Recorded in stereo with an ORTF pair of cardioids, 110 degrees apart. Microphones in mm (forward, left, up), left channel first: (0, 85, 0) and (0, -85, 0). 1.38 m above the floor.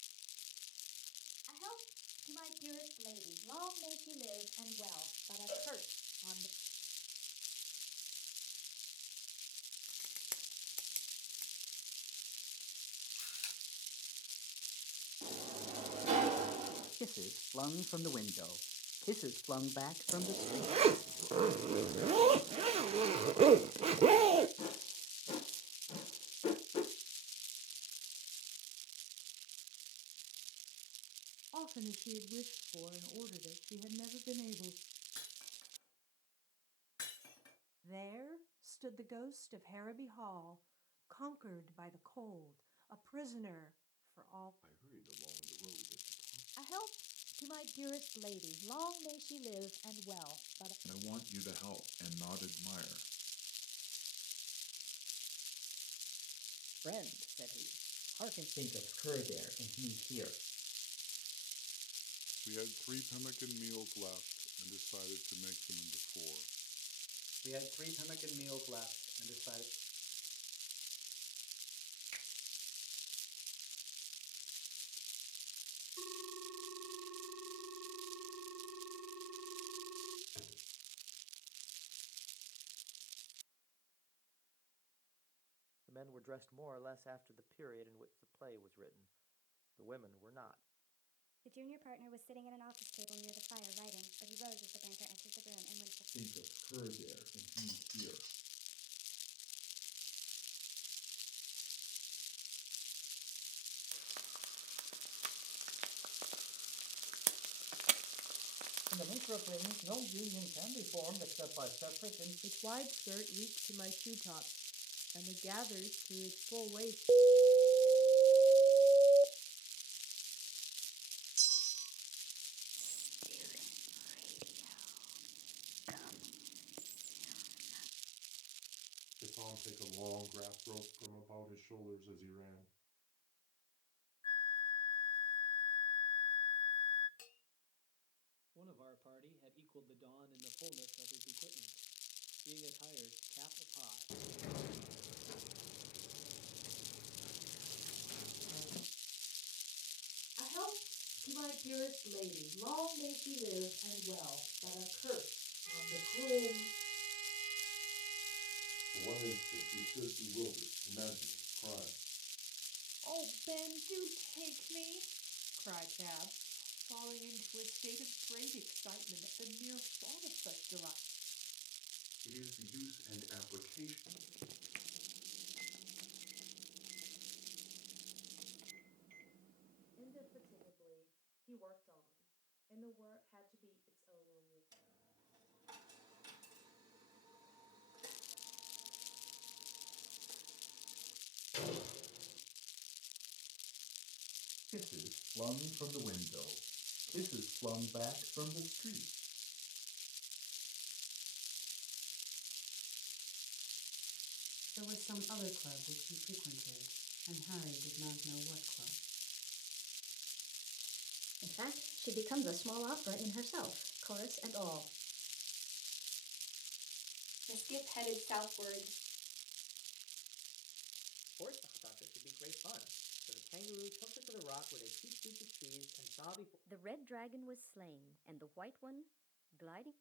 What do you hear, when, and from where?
1.5 s a woman speaking: 5° left, 5.5 m; by 6.5 s 20° left, 1.4 m
5.5 s a cowbell: 45° left, 7 m
9.9 s a crack: 5° right, 1.4 m
13.2 s a camera shutter: 40° left, 7.5 m
15.2 s a sliding door: 45° right, 2 m
17.0 s a man speaking: 20° left, 0.9 m
20.1 s a zipper: 35° right, 0.7 m
24.6 s a whoosh: 35° left, 1.6 m
31.5 s a woman speaking: 70° right, 1.0 m
35.2 s breaking glass: 25° left, 6.5 m
37.8 s a woman speaking: 20° right, 1.0 m
44.6 s a man speaking: 10° right, 1.8 m
46.6 s a woman speaking: 25° left, 0.7 m
50.8 s a man speaking: 50° left, 1.1 m
56.8 s a man speaking: 45° right, 0.7 m
58.6 s a man speaking: 25° left, 2.5 m
62.5 s a man speaking: 50° left, 0.5 m
67.4 s a man speaking: 5° right, 3 m
72.1 s a finger snap: 35° right, 3.5 m
76.0 s a ringtone: straight ahead, 1.6 m
80.3 s a drawer: 55° left, 3 m
85.9 s a man speaking: 15° right, 0.6 m
91.5 s a woman speaking: 45° right, 1.0 m
96.1 s a man speaking: 40° left, 2.5 m
97.6 s cutlery clinking: 15° right, 4.5 m
103.9 s frying: 45° right, 0.6 m
108.9 s a man speaking: 25° right, 2.5 m
112.4 s a woman speaking: 5° right, 0.9 m
117.1 s an alarm: 20° right, 0.6 m
121.4 s a bell: 45° right, 0.7 m
122.8 s whispering: 50° right, 0.5 m
129.2 s a man speaking: 30° right, 2.5 m
134.2 s a flute: 30° left, 0.7 m
137.2 s a bell: 55° left, 0.9 m
138.6 s a man speaking: 35° right, 1.2 m
144.1 s a cupboard door: 70° left, 0.5 m
150.4 s a woman speaking: 30° left, 6.5 m
155.7 s a trumpet: 70° right, 4 m
158.9 s a man speaking: 35° left, 4 m
163.0 s a woman speaking: 45° right, 1.5 m
172.2 s a man speaking: 5° left, 6.5 m
174.1 s a microwave: 55° right, 0.8 m
180.0 s a woman speaking: straight ahead, 2.5 m
184.7 s a dropped coin: 25° right, 4 m
191.5 s an explosion: 45° left, 4 m
194.7 s a man speaking: 20° right, 3 m
204.8 s a woman speaking: straight ahead, 5 m
211.4 s a woman speaking: 20° right, 2.5 m
217.5 s a woman speaking: 40° left, 4.5 m
221.4 s a man speaking: 40° left, 1.4 m
226.7 s a woman speaking: 10° right, 0.5 m